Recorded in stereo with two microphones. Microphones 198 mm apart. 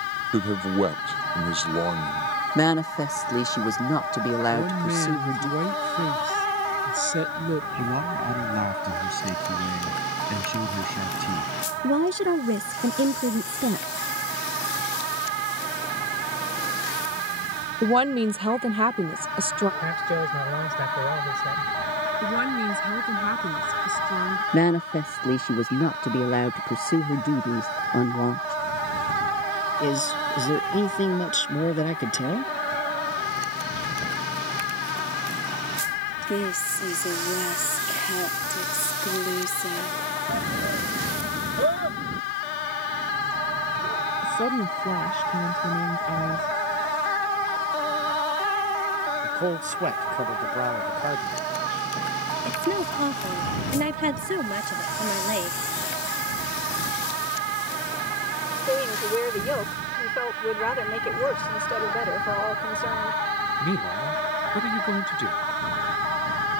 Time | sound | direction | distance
0.3 | a man speaking | 30° right (ahead or behind) | ?
2.5 | a woman speaking | 15° left (ahead or behind) | ?
4.5 | a woman speaking | 70° right (ahead or behind) | ?
7.8 | a man speaking | 55° right (ahead or behind) | ?
11.8 | a woman speaking | 85° right | ?
17.8 | a woman speaking | 30° right (ahead or behind) | ?
19.8 | a man speaking | 85° right | ?
22.2 | a woman speaking | 70° right (ahead or behind) | ?
24.5 | a woman speaking | 50° left (ahead or behind) | ?
29.8 | a man speaking | 40° left (ahead or behind) | ?
36.3 | a woman speaking | 45° left (ahead or behind) | ?
40.3 | a shout | 85° right | ?
44.2 | a woman speaking | 40° left (ahead or behind) | ?
49.2 | a man speaking | 40° right (ahead or behind) | ?
52.5 | a woman speaking | 45° right (ahead or behind) | ?
58.6 | a woman speaking | 5° left (ahead or behind) | ?
63.6 | a man speaking | 70° left (ahead or behind) | ?